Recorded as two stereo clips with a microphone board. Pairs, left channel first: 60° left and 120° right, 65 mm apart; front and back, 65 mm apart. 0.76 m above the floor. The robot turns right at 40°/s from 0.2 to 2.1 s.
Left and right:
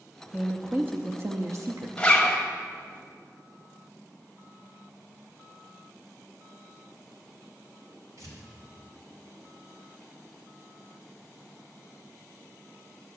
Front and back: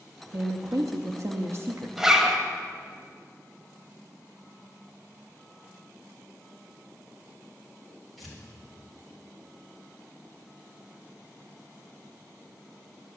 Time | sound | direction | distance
0.3 | a woman speaking | 165° left | 0.6 m
2.0 | a zipper | 105° left | 0.9 m
8.2 | tearing paper | 90° right | 2.5 m